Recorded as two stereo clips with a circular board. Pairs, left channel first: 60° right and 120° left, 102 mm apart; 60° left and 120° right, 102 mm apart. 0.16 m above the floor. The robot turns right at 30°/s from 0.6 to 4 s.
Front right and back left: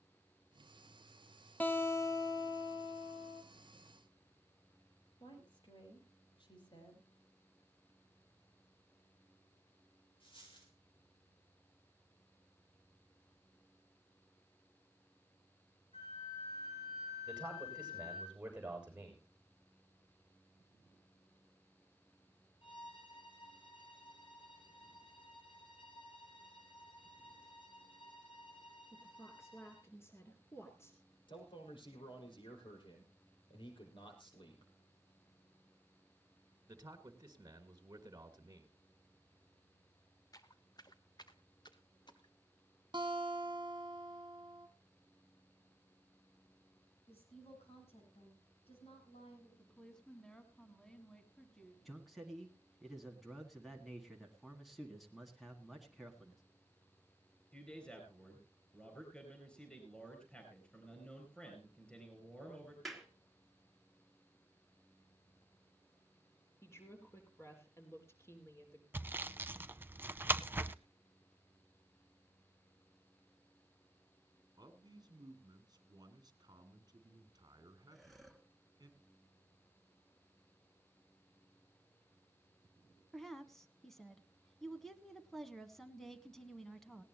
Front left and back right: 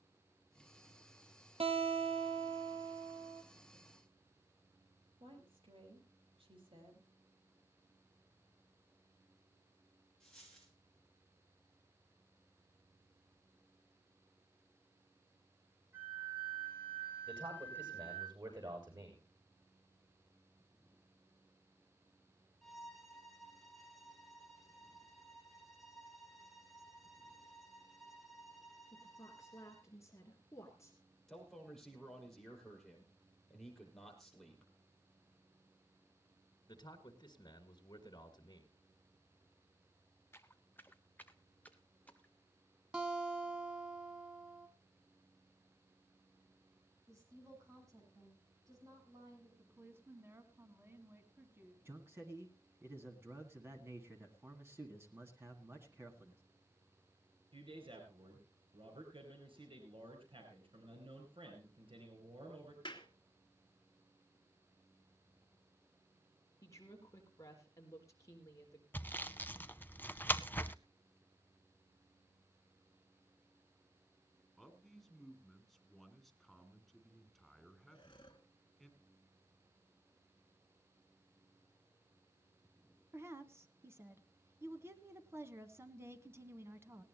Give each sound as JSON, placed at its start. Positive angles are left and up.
{"t": 1.6, "sound": "a guitar", "azimuth_deg": -135, "distance_m": 1.6}
{"t": 5.2, "sound": "a woman speaking", "azimuth_deg": -95, "distance_m": 5.5}
{"t": 10.2, "sound": "a dropped coin", "azimuth_deg": -25, "distance_m": 6.0}
{"t": 15.9, "sound": "a flute", "azimuth_deg": -45, "distance_m": 6.5}
{"t": 17.3, "sound": "a man speaking", "azimuth_deg": -165, "distance_m": 9.0}
{"t": 22.6, "sound": "a violin", "azimuth_deg": -30, "distance_m": 3.0}
{"t": 28.9, "sound": "a woman speaking", "azimuth_deg": 5, "distance_m": 3.5}
{"t": 31.3, "sound": "a man speaking", "azimuth_deg": -25, "distance_m": 5.0}
{"t": 36.7, "sound": "a man speaking", "azimuth_deg": 75, "distance_m": 1.8}
{"t": 40.3, "sound": "footsteps", "azimuth_deg": -5, "distance_m": 0.7}
{"t": 42.9, "sound": "a guitar", "azimuth_deg": 165, "distance_m": 2.5}
{"t": 47.1, "sound": "a woman speaking", "azimuth_deg": -65, "distance_m": 8.0}
{"t": 49.6, "sound": "a woman speaking", "azimuth_deg": -130, "distance_m": 1.7}
{"t": 51.9, "sound": "a man speaking", "azimuth_deg": -150, "distance_m": 1.7}
{"t": 57.5, "sound": "a man speaking", "azimuth_deg": -140, "distance_m": 4.0}
{"t": 62.9, "sound": "a clap", "azimuth_deg": 30, "distance_m": 2.5}
{"t": 66.6, "sound": "a woman speaking", "azimuth_deg": 5, "distance_m": 4.0}
{"t": 68.9, "sound": "sawing", "azimuth_deg": 95, "distance_m": 0.7}
{"t": 74.6, "sound": "a man speaking", "azimuth_deg": 150, "distance_m": 2.5}
{"t": 77.9, "sound": "breathing", "azimuth_deg": 30, "distance_m": 2.0}
{"t": 83.1, "sound": "a woman speaking", "azimuth_deg": -145, "distance_m": 1.3}